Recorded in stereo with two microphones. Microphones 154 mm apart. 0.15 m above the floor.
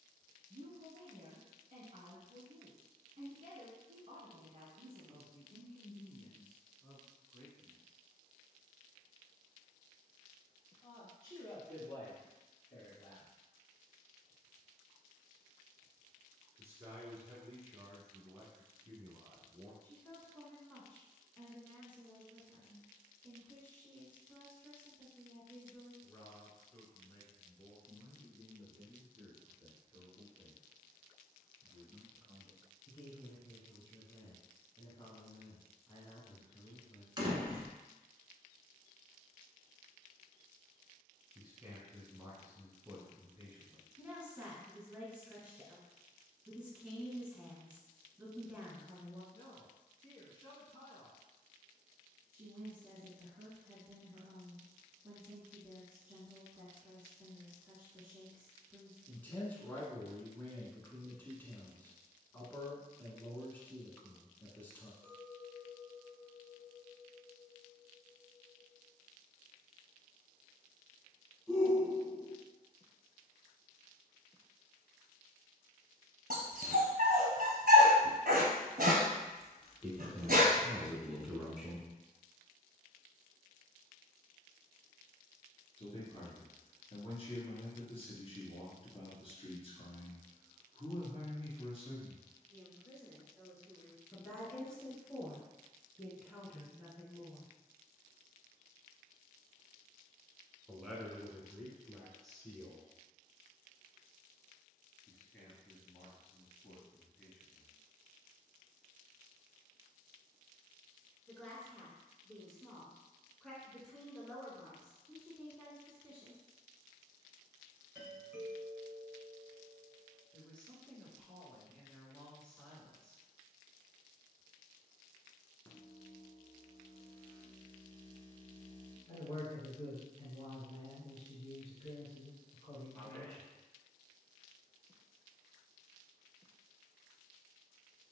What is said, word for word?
You pull for him, and I pull you. And together we argue without reasoning. Of the inconvenience of greatness. Uh, cheer up, good wife, Harry laughed. The sky was heavily charged with electric stimuli, warmth. She felt cold and much, and an answer was written, in which she expressed her sympathy at his ability. Rob spoke Night and Baltimore. You being of any deserves that terrible fate. Wouldn't conduct. He gave me the paper which you have read, and the following night I allowed him to read my. He stamped his moccasined foot impatiently. He now sat with his legs stretched out, with his cane in his hands, looking down upon the walk. No, here, shove a tie off. She winced as if the hurt had been her own, when Saint Hubert's gentle, dexterous fingers touched the Sheikh's bruised. Intense rivalry ran between the two towns, Upper and Lower Steilacoom, at this time. Becoming tired of the interruption. So they parted, and when she arrived at the city, she walked about the streets crying, "Who will hire me for a servant?" He imprisoned those who refused. From that instant forth, he encountered nothing more. A letter with a great flat seal. He stamped his moccasined foot impatiently. The glass cat, being small, crept between the lower bars, and she gazed at it suspicious. There was something appalling in their long silence. The work of a good and wise man is to use appearances according to conditions.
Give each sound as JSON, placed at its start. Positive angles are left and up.
{"t": 0.5, "sound": "a woman speaking", "side_deg": -40, "distance_m": 1.9}
{"t": 5.1, "sound": "a woman speaking", "side_deg": 10, "distance_m": 1.5}
{"t": 10.8, "sound": "a man speaking", "side_deg": 30, "distance_m": 1.5}
{"t": 16.6, "sound": "a man speaking", "side_deg": -15, "distance_m": 1.0}
{"t": 19.8, "sound": "a woman speaking", "side_deg": 15, "distance_m": 1.3}
{"t": 26.0, "sound": "a man speaking", "side_deg": 15, "distance_m": 1.4}
{"t": 27.9, "sound": "a man speaking", "side_deg": -20, "distance_m": 1.8}
{"t": 32.9, "sound": "a man speaking", "side_deg": 25, "distance_m": 1.8}
{"t": 37.2, "sound": "a door slam", "side_deg": -35, "distance_m": 0.9}
{"t": 41.4, "sound": "a man speaking", "side_deg": -15, "distance_m": 1.7}
{"t": 44.0, "sound": "a woman speaking", "side_deg": -10, "distance_m": 1.4}
{"t": 49.3, "sound": "a man speaking", "side_deg": 30, "distance_m": 1.3}
{"t": 52.3, "sound": "a woman speaking", "side_deg": -15, "distance_m": 1.5}
{"t": 59.1, "sound": "a man speaking", "side_deg": 15, "distance_m": 1.1}
{"t": 65.0, "sound": "a clink", "side_deg": 55, "distance_m": 1.5}
{"t": 71.5, "sound": "a shout", "side_deg": 5, "distance_m": 1.5}
{"t": 76.3, "sound": "a dog barking", "side_deg": -70, "distance_m": 1.0}
{"t": 79.8, "sound": "a man speaking", "side_deg": -5, "distance_m": 1.1}
{"t": 85.8, "sound": "a man speaking", "side_deg": 40, "distance_m": 1.9}
{"t": 92.5, "sound": "a woman speaking", "side_deg": 20, "distance_m": 1.6}
{"t": 94.1, "sound": "a woman speaking", "side_deg": 5, "distance_m": 1.6}
{"t": 100.7, "sound": "a man speaking", "side_deg": 0, "distance_m": 1.2}
{"t": 105.1, "sound": "a man speaking", "side_deg": 15, "distance_m": 1.9}
{"t": 111.3, "sound": "a woman speaking", "side_deg": 5, "distance_m": 1.5}
{"t": 115.1, "sound": "a woman speaking", "side_deg": -10, "distance_m": 1.0}
{"t": 118.0, "sound": "a doorbell", "side_deg": -10, "distance_m": 1.5}
{"t": 120.3, "sound": "a woman speaking", "side_deg": 5, "distance_m": 1.5}
{"t": 125.7, "sound": "a microwave", "side_deg": 10, "distance_m": 1.1}
{"t": 129.1, "sound": "a man speaking", "side_deg": 40, "distance_m": 1.5}
{"t": 132.9, "sound": "a man speaking", "side_deg": 10, "distance_m": 1.7}